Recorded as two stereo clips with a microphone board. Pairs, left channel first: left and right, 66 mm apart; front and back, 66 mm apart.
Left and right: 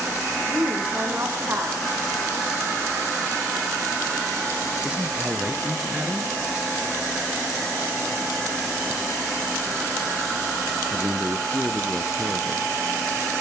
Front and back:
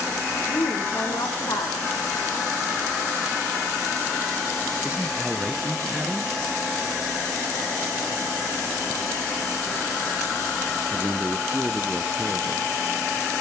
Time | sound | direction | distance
0.5 | a woman speaking | 25° right | 6.5 m
4.8 | a man speaking | 125° right | 1.7 m
10.9 | a man speaking | 130° right | 1.2 m